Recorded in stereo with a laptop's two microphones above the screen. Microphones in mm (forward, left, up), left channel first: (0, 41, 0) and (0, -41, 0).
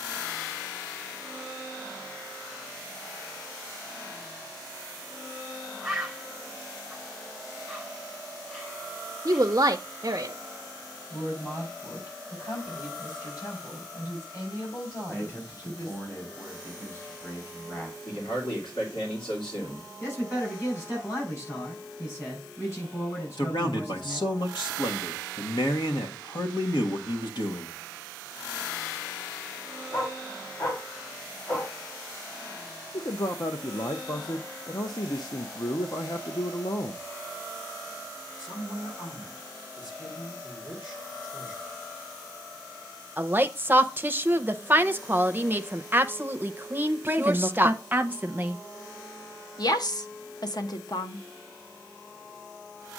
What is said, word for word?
You will like Harriet. Lord Montfort accompanied Mister Temple and his amiable daughter. I attempted to warn Edward because brave and wrath. We can hardly expect Annie so soon. Guess we'd better begin to step lively, Star, he said, reaching forward and surrounded by so much splendor that Marionette hardly knew what he was doing. You can drop out if you like, Buster, but I'll see this thing through if I have to do it alone. Somewhere on it is hidden a rich treasure. A light, soft tissue of the finest quality made from absolutely clean, pure stuff. Looked up absently. Yes, assented Thong.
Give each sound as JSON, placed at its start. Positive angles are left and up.
{"t": 5.8, "sound": "a bird", "side_deg": 0, "distance_m": 0.8}
{"t": 9.2, "sound": "a woman speaking", "side_deg": -45, "distance_m": 0.5}
{"t": 11.1, "sound": "a woman speaking", "side_deg": 45, "distance_m": 5.5}
{"t": 15.1, "sound": "a man speaking", "side_deg": 30, "distance_m": 2.0}
{"t": 18.1, "sound": "a man speaking", "side_deg": 75, "distance_m": 3.0}
{"t": 20.0, "sound": "a man speaking", "side_deg": 35, "distance_m": 5.0}
{"t": 23.4, "sound": "a man speaking", "side_deg": 75, "distance_m": 1.5}
{"t": 29.9, "sound": "a dog barking", "side_deg": 50, "distance_m": 4.0}
{"t": 32.9, "sound": "a man speaking", "side_deg": 60, "distance_m": 0.6}
{"t": 38.4, "sound": "a woman speaking", "side_deg": 70, "distance_m": 4.0}
{"t": 43.2, "sound": "a woman speaking", "side_deg": -25, "distance_m": 0.6}
{"t": 47.1, "sound": "a woman speaking", "side_deg": -20, "distance_m": 0.7}
{"t": 49.6, "sound": "a woman speaking", "side_deg": 55, "distance_m": 0.8}